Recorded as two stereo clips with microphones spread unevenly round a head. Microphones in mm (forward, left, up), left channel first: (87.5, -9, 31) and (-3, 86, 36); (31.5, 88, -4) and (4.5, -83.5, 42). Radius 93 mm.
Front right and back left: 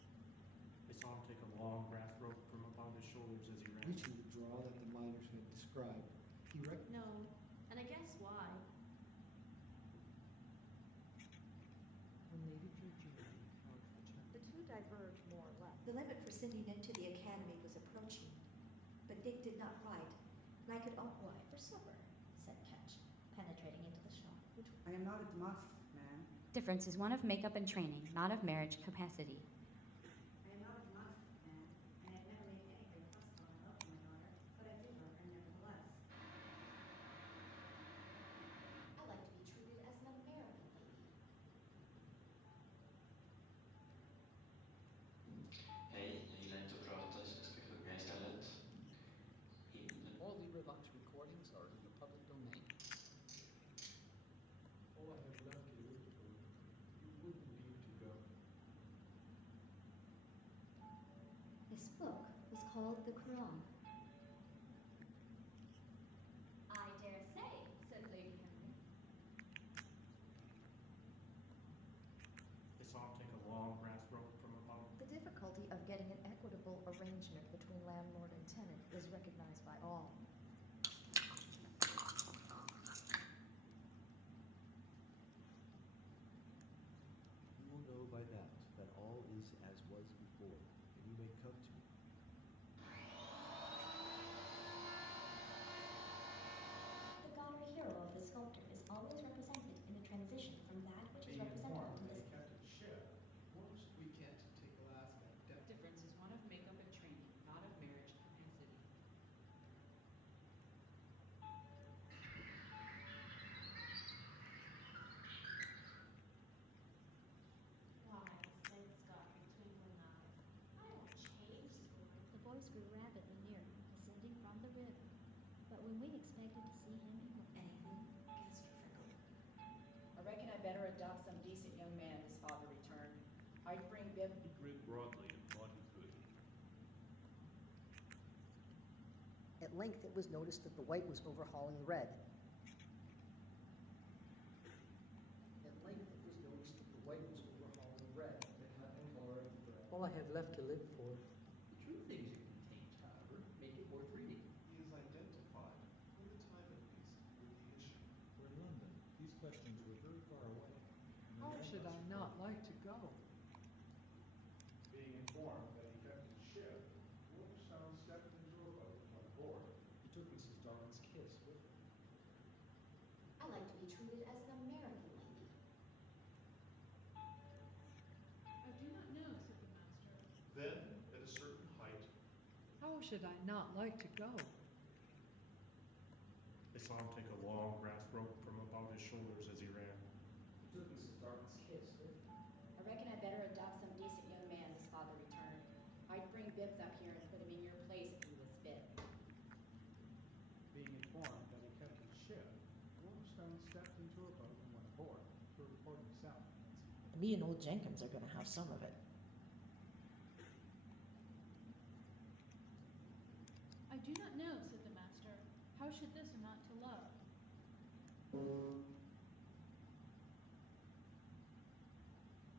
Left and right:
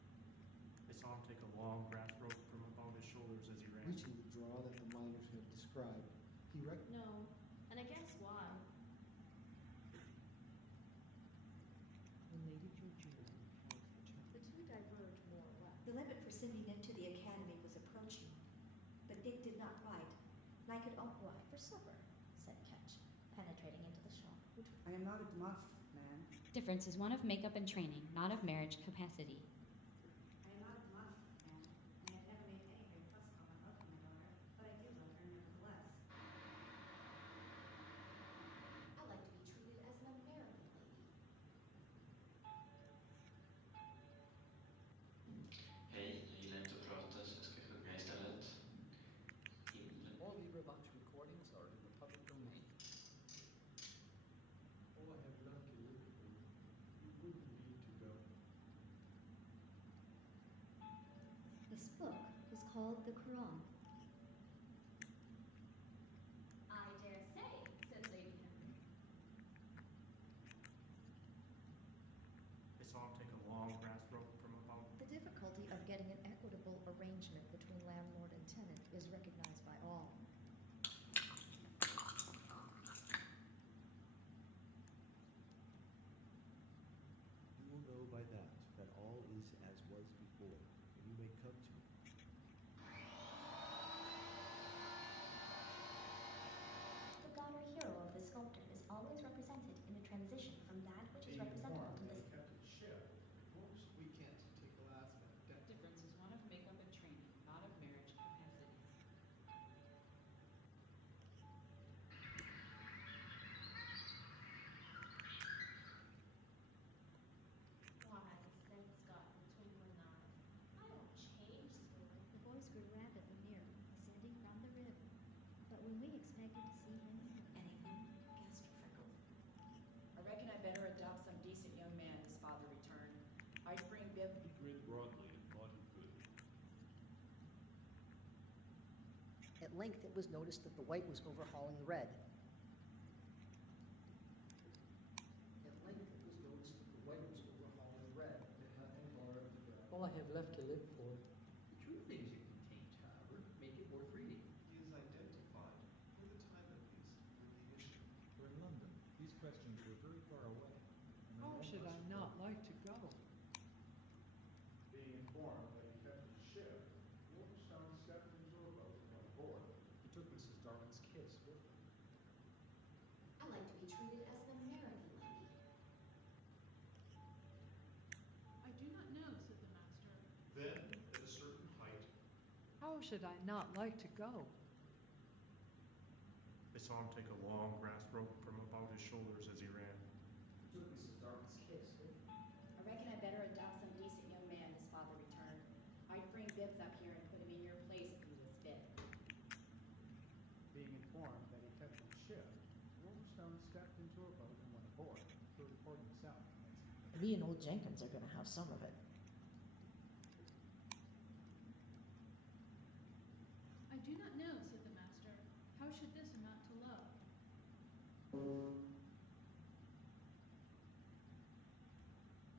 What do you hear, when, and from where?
0.9 s a man speaking: 85° right, 1.1 m
3.8 s a man speaking: 140° left, 0.9 m
6.9 s a woman speaking: 130° left, 1.0 m
12.3 s a woman speaking: 60° right, 0.6 m
14.3 s a woman speaking: 55° left, 1.0 m
15.9 s a woman speaking: 130° left, 1.9 m
21.2 s a woman speaking: 175° right, 0.9 m
24.9 s a woman speaking: 175° right, 0.8 m
26.5 s a woman speaking: 65° left, 0.5 m
30.4 s a woman speaking: 115° right, 3 m
36.1 s boiling: 165° left, 2.5 m
39.0 s a woman speaking: 165° right, 4 m
45.3 s singing: 115° right, 3 m
50.2 s a man speaking: 10° left, 1.1 m
52.8 s cutlery clinking: 150° left, 2.5 m
55.0 s a man speaking: 145° right, 3 m
61.7 s a woman speaking: 50° right, 1.2 m
66.7 s a woman speaking: 110° left, 1.7 m
72.8 s a man speaking: 75° right, 1.3 m
75.0 s a woman speaking: 85° right, 0.8 m
80.8 s chewing: 95° left, 0.6 m
87.6 s a man speaking: 45° right, 0.5 m
92.8 s a blender: 170° right, 4 m
97.2 s a woman speaking: 15° right, 1.7 m
101.2 s a man speaking: 150° right, 4.5 m
104.0 s a woman speaking: 50° right, 1.3 m
105.7 s a woman speaking: 135° left, 1.9 m
112.1 s a bird: 160° left, 2 m
118.0 s a woman speaking: 175° left, 4 m
122.3 s a woman speaking: 95° left, 0.9 m
127.5 s a woman speaking: 175° left, 3 m
130.2 s a woman speaking: 130° right, 1.7 m
134.4 s a man speaking: 155° right, 0.8 m
139.6 s a man speaking: 10° left, 0.5 m
145.6 s a man speaking: 145° right, 3.5 m
148.6 s a man speaking: 160° right, 3.5 m
149.9 s a man speaking: 20° left, 0.9 m
151.7 s a man speaking: 110° left, 1.6 m
154.7 s a man speaking: 110° right, 2.5 m
158.4 s a man speaking: 75° right, 0.7 m
161.4 s a woman speaking: 60° right, 0.7 m
164.9 s a man speaking: 170° left, 3 m
170.0 s a man speaking: 5° right, 1.3 m
173.4 s a woman speaking: 145° right, 3.5 m
178.6 s a woman speaking: 90° right, 1.1 m
180.5 s a man speaking: 135° right, 3.5 m
182.8 s a woman speaking: 165° left, 0.6 m
186.7 s a man speaking: 75° right, 1.0 m
190.6 s a man speaking: 150° right, 4.5 m
192.8 s a woman speaking: 120° left, 2.5 m
199.0 s a thud: 80° left, 0.9 m
200.7 s a man speaking: 175° left, 0.7 m
207.1 s a woman speaking: 110° left, 0.7 m
213.9 s a woman speaking: 90° left, 1.0 m
218.3 s a piano: 160° left, 2.0 m